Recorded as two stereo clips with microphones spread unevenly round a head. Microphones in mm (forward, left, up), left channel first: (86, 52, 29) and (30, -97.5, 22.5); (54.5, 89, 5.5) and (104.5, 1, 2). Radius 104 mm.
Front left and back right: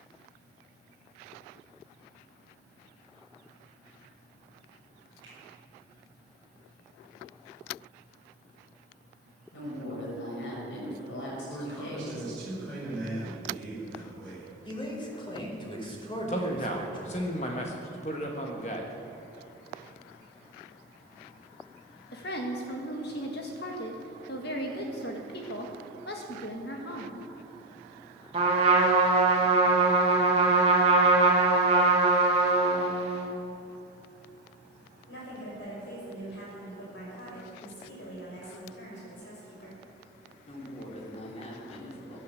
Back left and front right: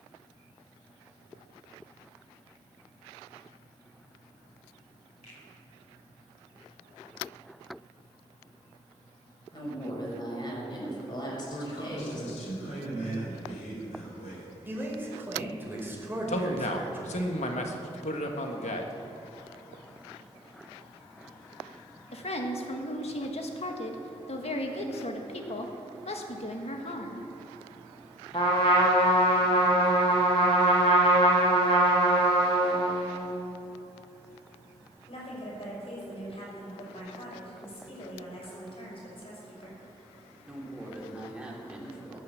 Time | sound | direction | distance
5.2 | a finger snap | straight behind | 5.5 m
9.5 | a woman speaking | 75° left | 6 m
11.5 | a man speaking | 155° left | 6 m
14.7 | a man speaking | 10° left | 5 m
16.3 | a man speaking | 130° left | 1.5 m
22.1 | a woman speaking | 105° left | 1.9 m
28.3 | a trumpet | 170° right | 1.5 m
35.1 | a woman speaking | 95° left | 6.5 m
40.5 | a woman speaking | 20° left | 4 m